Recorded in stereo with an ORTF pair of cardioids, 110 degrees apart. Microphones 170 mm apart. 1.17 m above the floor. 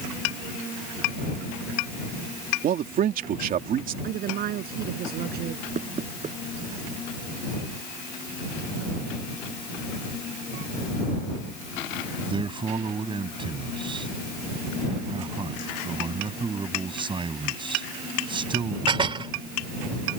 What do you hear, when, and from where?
2.6 s a man speaking: 60° right
4.0 s a woman speaking: 65° right
5.8 s knocking: 45° right
12.3 s a man speaking: 30° right
18.9 s dishes clattering: 30° right